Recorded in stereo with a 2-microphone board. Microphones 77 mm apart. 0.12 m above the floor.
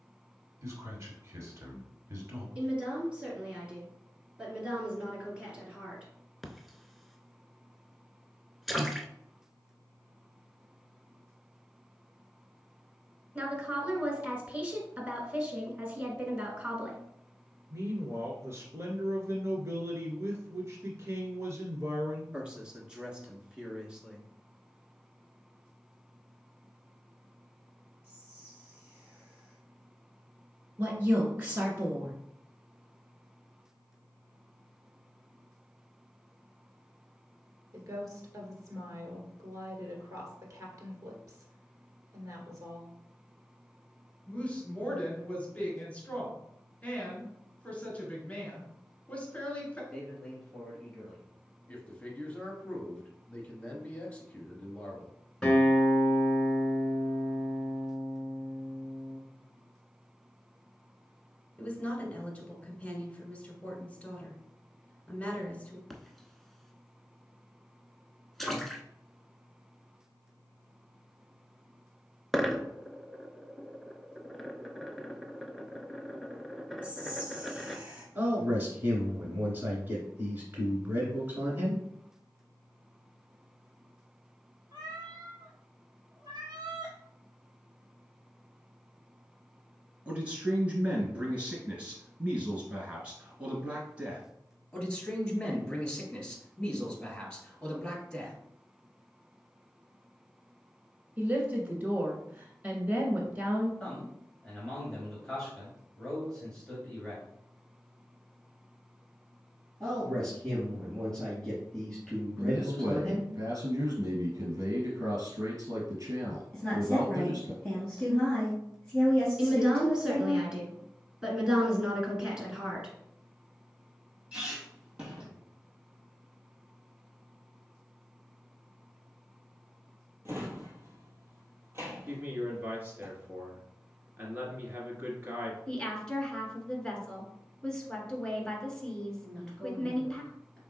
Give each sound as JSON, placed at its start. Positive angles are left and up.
{"t": 0.6, "sound": "a man speaking", "side_deg": -45, "distance_m": 1.8}
{"t": 2.5, "sound": "a woman speaking", "side_deg": -15, "distance_m": 2.0}
{"t": 6.4, "sound": "a splash", "side_deg": 0, "distance_m": 0.5}
{"t": 13.3, "sound": "a woman speaking", "side_deg": -20, "distance_m": 1.2}
{"t": 17.7, "sound": "a man speaking", "side_deg": -40, "distance_m": 1.5}
{"t": 22.3, "sound": "a man speaking", "side_deg": -10, "distance_m": 1.3}
{"t": 28.0, "sound": "whispering", "side_deg": -20, "distance_m": 1.4}
{"t": 30.8, "sound": "a woman speaking", "side_deg": -25, "distance_m": 1.2}
{"t": 37.7, "sound": "a woman speaking", "side_deg": -45, "distance_m": 1.6}
{"t": 44.3, "sound": "a woman speaking", "side_deg": 20, "distance_m": 1.4}
{"t": 49.9, "sound": "a man speaking", "side_deg": 10, "distance_m": 2.5}
{"t": 51.7, "sound": "a man speaking", "side_deg": 15, "distance_m": 1.3}
{"t": 55.4, "sound": "a guitar", "side_deg": 10, "distance_m": 1.6}
{"t": 61.6, "sound": "a woman speaking", "side_deg": 20, "distance_m": 1.3}
{"t": 65.9, "sound": "a splash", "side_deg": 5, "distance_m": 0.6}
{"t": 72.3, "sound": "a dropped coin", "side_deg": 0, "distance_m": 0.5}
{"t": 76.8, "sound": "whispering", "side_deg": -20, "distance_m": 1.3}
{"t": 78.2, "sound": "a man speaking", "side_deg": -25, "distance_m": 1.9}
{"t": 84.7, "sound": "a cat meowing", "side_deg": -60, "distance_m": 1.3}
{"t": 90.0, "sound": "a man speaking", "side_deg": -20, "distance_m": 1.1}
{"t": 94.7, "sound": "a man speaking", "side_deg": 10, "distance_m": 1.8}
{"t": 101.2, "sound": "a woman speaking", "side_deg": -25, "distance_m": 1.3}
{"t": 103.8, "sound": "a man speaking", "side_deg": 5, "distance_m": 1.9}
{"t": 109.8, "sound": "a man speaking", "side_deg": 5, "distance_m": 2.5}
{"t": 112.4, "sound": "a man speaking", "side_deg": -45, "distance_m": 1.7}
{"t": 116.5, "sound": "a woman speaking", "side_deg": 5, "distance_m": 2.5}
{"t": 119.4, "sound": "a woman speaking", "side_deg": -10, "distance_m": 1.7}
{"t": 124.3, "sound": "a squeak", "side_deg": -15, "distance_m": 1.8}
{"t": 130.2, "sound": "a drawer", "side_deg": -35, "distance_m": 1.2}
{"t": 132.1, "sound": "a man speaking", "side_deg": -30, "distance_m": 1.5}
{"t": 135.7, "sound": "a woman speaking", "side_deg": 10, "distance_m": 1.3}
{"t": 139.2, "sound": "a woman speaking", "side_deg": 5, "distance_m": 2.0}